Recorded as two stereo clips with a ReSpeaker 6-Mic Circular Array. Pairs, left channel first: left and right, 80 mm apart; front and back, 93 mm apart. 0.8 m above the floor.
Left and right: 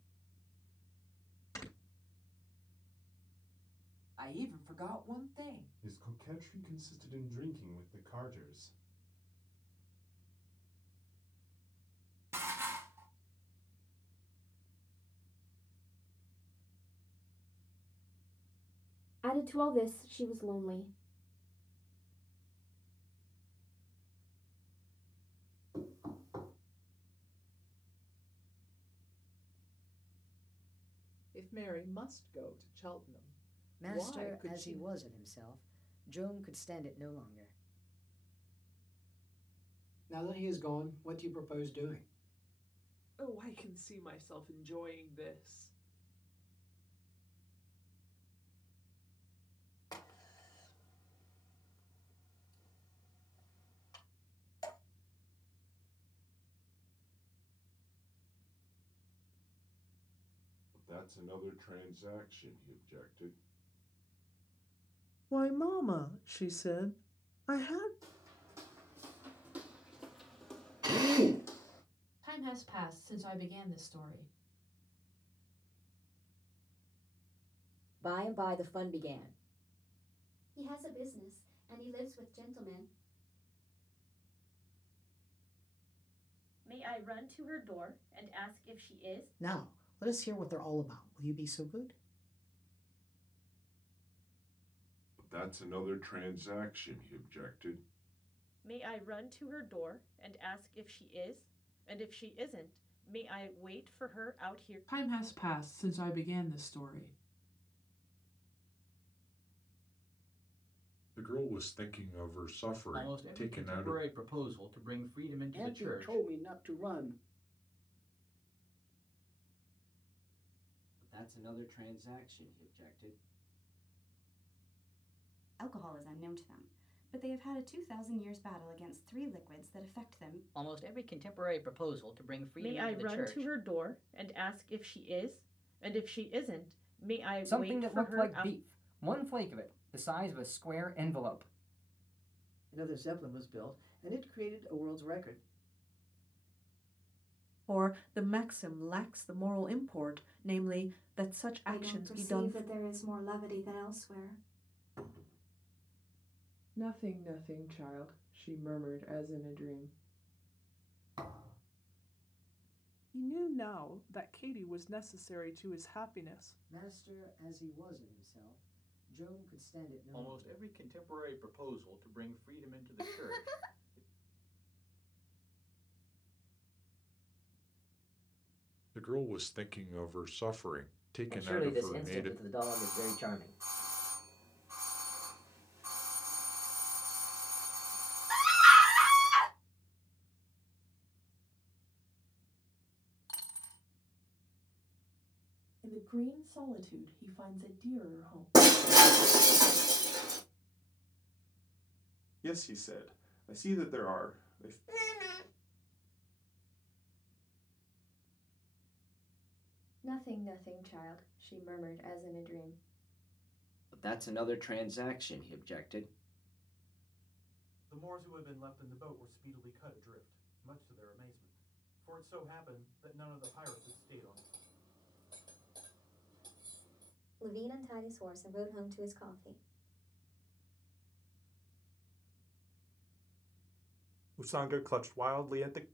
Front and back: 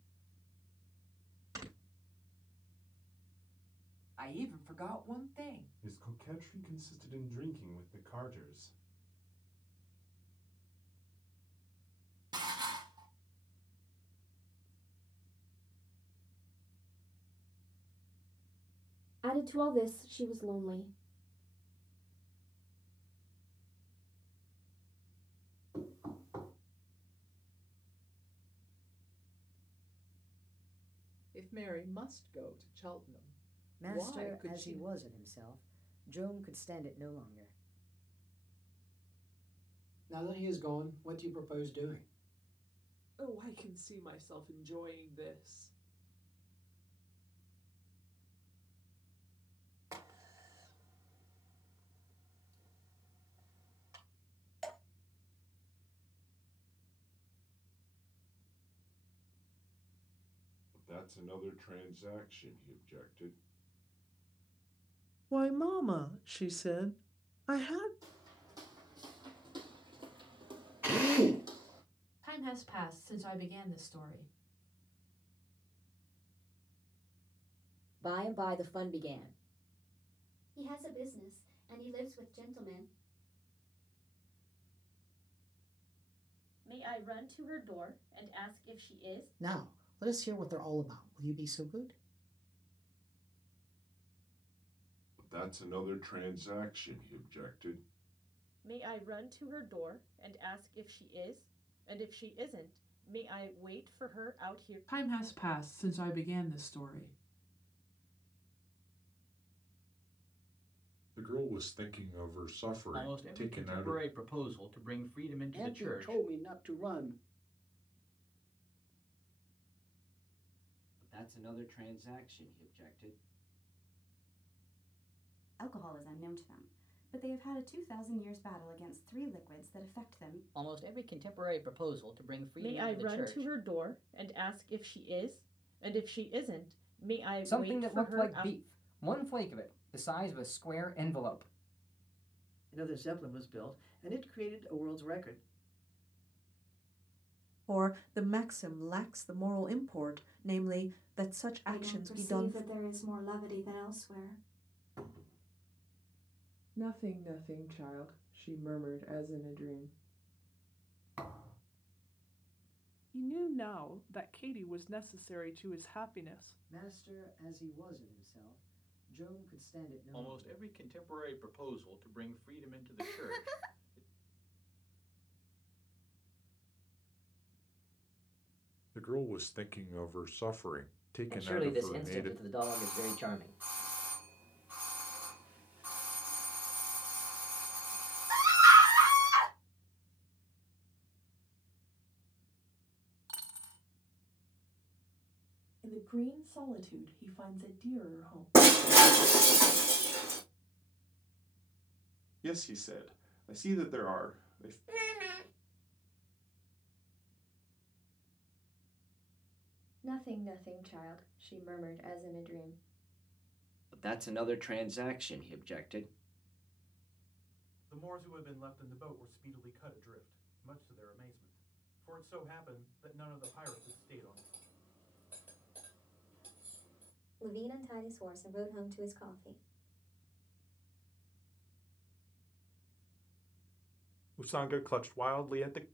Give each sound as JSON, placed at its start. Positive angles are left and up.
{"t": 1.6, "sound": "snoring", "azimuth_deg": 130, "distance_m": 1.7}
{"t": 4.2, "sound": "a woman speaking", "azimuth_deg": -105, "distance_m": 4.0}
{"t": 5.8, "sound": "a man speaking", "azimuth_deg": -115, "distance_m": 4.0}
{"t": 12.3, "sound": "dishes clattering", "azimuth_deg": -145, "distance_m": 0.9}
{"t": 19.2, "sound": "a woman speaking", "azimuth_deg": 155, "distance_m": 1.5}
{"t": 25.7, "sound": "knocking", "azimuth_deg": -125, "distance_m": 3.0}
{"t": 31.3, "sound": "a woman speaking", "azimuth_deg": 130, "distance_m": 1.3}
{"t": 33.8, "sound": "a man speaking", "azimuth_deg": -175, "distance_m": 0.6}
{"t": 40.1, "sound": "a man speaking", "azimuth_deg": 135, "distance_m": 2.0}
{"t": 43.2, "sound": "a woman speaking", "azimuth_deg": 165, "distance_m": 1.4}
{"t": 49.9, "sound": "a crack", "azimuth_deg": 125, "distance_m": 1.2}
{"t": 54.6, "sound": "dripping", "azimuth_deg": 90, "distance_m": 0.9}
{"t": 60.7, "sound": "a man speaking", "azimuth_deg": -90, "distance_m": 3.0}
{"t": 65.3, "sound": "a woman speaking", "azimuth_deg": 90, "distance_m": 0.6}
{"t": 68.0, "sound": "footsteps", "azimuth_deg": -130, "distance_m": 2.5}
{"t": 70.8, "sound": "a drill", "azimuth_deg": -110, "distance_m": 2.5}
{"t": 72.2, "sound": "a woman speaking", "azimuth_deg": -120, "distance_m": 4.0}
{"t": 78.0, "sound": "a woman speaking", "azimuth_deg": -135, "distance_m": 2.0}
{"t": 80.6, "sound": "a woman speaking", "azimuth_deg": -140, "distance_m": 2.5}
{"t": 86.7, "sound": "a woman speaking", "azimuth_deg": -155, "distance_m": 2.0}
{"t": 89.4, "sound": "a man speaking", "azimuth_deg": 140, "distance_m": 1.0}
{"t": 95.2, "sound": "a man speaking", "azimuth_deg": -150, "distance_m": 2.0}
{"t": 98.6, "sound": "a woman speaking", "azimuth_deg": 170, "distance_m": 0.7}
{"t": 104.9, "sound": "a woman speaking", "azimuth_deg": 50, "distance_m": 1.1}
{"t": 111.2, "sound": "a man speaking", "azimuth_deg": 140, "distance_m": 1.7}
{"t": 112.9, "sound": "a man speaking", "azimuth_deg": -100, "distance_m": 3.0}
{"t": 115.5, "sound": "a man speaking", "azimuth_deg": -120, "distance_m": 1.1}
{"t": 121.0, "sound": "a man speaking", "azimuth_deg": -105, "distance_m": 4.5}
{"t": 125.6, "sound": "a woman speaking", "azimuth_deg": -5, "distance_m": 1.0}
{"t": 130.6, "sound": "a man speaking", "azimuth_deg": 170, "distance_m": 0.8}
{"t": 132.6, "sound": "a woman speaking", "azimuth_deg": -165, "distance_m": 0.7}
{"t": 137.4, "sound": "a man speaking", "azimuth_deg": -45, "distance_m": 0.8}
{"t": 142.7, "sound": "a man speaking", "azimuth_deg": -85, "distance_m": 2.0}
{"t": 147.7, "sound": "a woman speaking", "azimuth_deg": -145, "distance_m": 0.9}
{"t": 151.7, "sound": "a woman speaking", "azimuth_deg": -135, "distance_m": 2.5}
{"t": 155.0, "sound": "a cupboard door", "azimuth_deg": -135, "distance_m": 0.9}
{"t": 156.8, "sound": "a woman speaking", "azimuth_deg": -145, "distance_m": 0.8}
{"t": 161.2, "sound": "a thud", "azimuth_deg": -105, "distance_m": 2.5}
{"t": 163.1, "sound": "a woman speaking", "azimuth_deg": 65, "distance_m": 0.5}
{"t": 166.7, "sound": "a man speaking", "azimuth_deg": -105, "distance_m": 4.0}
{"t": 170.1, "sound": "a man speaking", "azimuth_deg": -95, "distance_m": 1.1}
{"t": 173.0, "sound": "a giggle", "azimuth_deg": 90, "distance_m": 0.6}
{"t": 178.9, "sound": "a man speaking", "azimuth_deg": 0, "distance_m": 0.5}
{"t": 181.3, "sound": "a man speaking", "azimuth_deg": 85, "distance_m": 1.0}
{"t": 182.6, "sound": "a doorbell", "azimuth_deg": -120, "distance_m": 1.3}
{"t": 188.3, "sound": "a scream", "azimuth_deg": -170, "distance_m": 1.1}
{"t": 193.3, "sound": "a dropped coin", "azimuth_deg": 130, "distance_m": 1.4}
{"t": 195.8, "sound": "a woman speaking", "azimuth_deg": -100, "distance_m": 1.9}
{"t": 198.5, "sound": "breaking glass", "azimuth_deg": -120, "distance_m": 3.0}
{"t": 202.4, "sound": "a man speaking", "azimuth_deg": 105, "distance_m": 1.2}
{"t": 204.9, "sound": "a child speaking", "azimuth_deg": 115, "distance_m": 0.6}
{"t": 210.0, "sound": "a woman speaking", "azimuth_deg": 105, "distance_m": 1.5}
{"t": 213.9, "sound": "a man speaking", "azimuth_deg": 100, "distance_m": 0.9}
{"t": 217.9, "sound": "a man speaking", "azimuth_deg": -110, "distance_m": 3.5}
{"t": 223.4, "sound": "cutlery clinking", "azimuth_deg": -110, "distance_m": 2.5}
{"t": 227.4, "sound": "a woman speaking", "azimuth_deg": -120, "distance_m": 3.5}
{"t": 234.4, "sound": "a man speaking", "azimuth_deg": -65, "distance_m": 0.7}